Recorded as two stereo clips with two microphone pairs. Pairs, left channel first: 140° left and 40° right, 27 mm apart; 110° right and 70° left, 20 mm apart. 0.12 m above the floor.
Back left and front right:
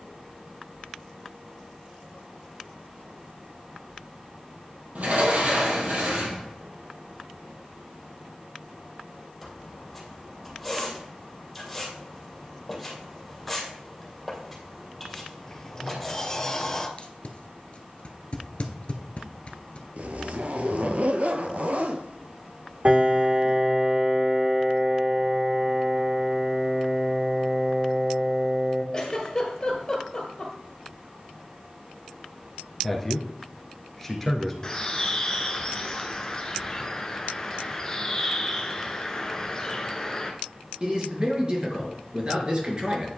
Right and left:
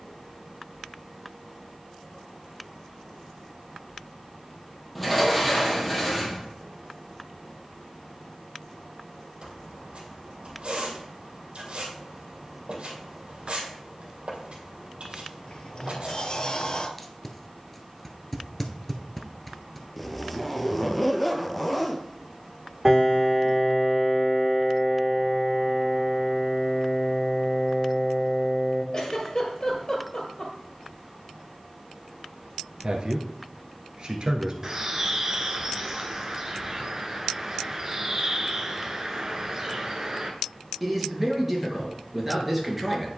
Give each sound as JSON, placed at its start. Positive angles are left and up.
{"t": 5.0, "sound": "a sliding door", "azimuth_deg": -25, "distance_m": 2.5}
{"t": 9.4, "sound": "a squeak", "azimuth_deg": 55, "distance_m": 2.5}
{"t": 15.5, "sound": "a sliding door", "azimuth_deg": -150, "distance_m": 0.9}
{"t": 17.0, "sound": "tape being pulled", "azimuth_deg": 165, "distance_m": 1.0}
{"t": 20.0, "sound": "a zipper", "azimuth_deg": -30, "distance_m": 0.7}
{"t": 22.9, "sound": "a piano", "azimuth_deg": -15, "distance_m": 3.0}
{"t": 28.9, "sound": "a giggle", "azimuth_deg": -160, "distance_m": 1.9}
{"t": 32.8, "sound": "a man speaking", "azimuth_deg": 60, "distance_m": 1.5}
{"t": 34.6, "sound": "a bird", "azimuth_deg": 95, "distance_m": 1.1}
{"t": 40.8, "sound": "a man speaking", "azimuth_deg": -10, "distance_m": 2.5}